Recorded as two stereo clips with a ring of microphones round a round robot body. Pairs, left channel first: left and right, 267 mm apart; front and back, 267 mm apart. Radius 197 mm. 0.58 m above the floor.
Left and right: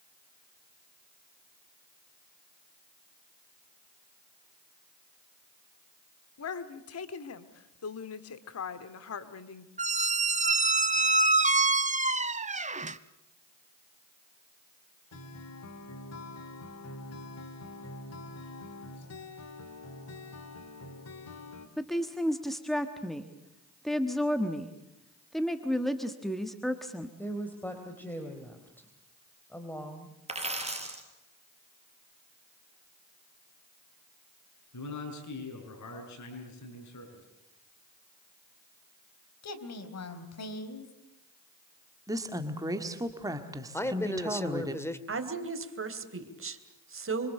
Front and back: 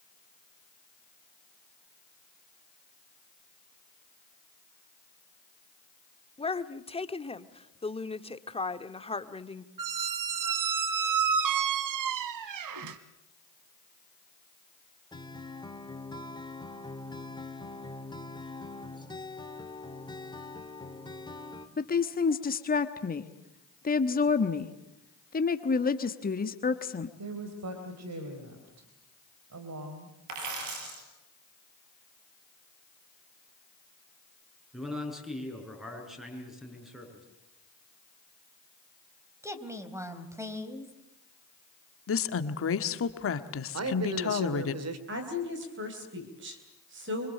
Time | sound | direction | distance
6.4 | a woman speaking | 70° left | 1.7 m
9.8 | a squeak | 155° right | 1.1 m
15.1 | a guitar | 75° left | 2.5 m
21.8 | a woman speaking | straight ahead | 1.3 m
27.2 | a woman speaking | 175° left | 3.5 m
30.3 | a dropped coin | 155° right | 5 m
34.7 | a man speaking | 90° left | 8 m
39.4 | a woman speaking | 100° left | 3.5 m
42.1 | a woman speaking | 15° right | 1.5 m
43.7 | a man speaking | 170° left | 2.5 m
45.1 | a woman speaking | 125° right | 3 m